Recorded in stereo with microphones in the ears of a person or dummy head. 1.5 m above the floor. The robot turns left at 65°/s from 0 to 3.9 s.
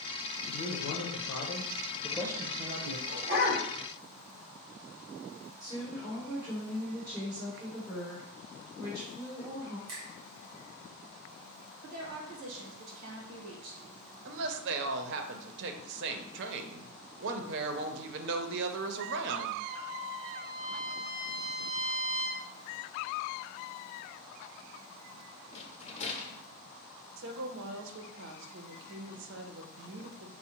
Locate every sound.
0.5 s a man speaking: 105° left, 0.8 m; by 3.0 s 60° right, 0.8 m
3.1 s a dog barking: 90° right, 1.9 m; by 3.6 s 125° right, 1.9 m
5.6 s a woman speaking: 15° right (ahead or behind), 1.9 m
9.9 s a finger snap: 40° right (ahead or behind), 1.6 m
11.8 s a woman speaking: 40° right (ahead or behind), 1.2 m
14.2 s a woman speaking: 60° right (ahead or behind), 0.5 m
19.6 s a trumpet: 20° right (ahead or behind), 1.4 m
25.5 s a rattle: 35° left (ahead or behind), 0.6 m
27.2 s a woman speaking: 60° right (ahead or behind), 0.6 m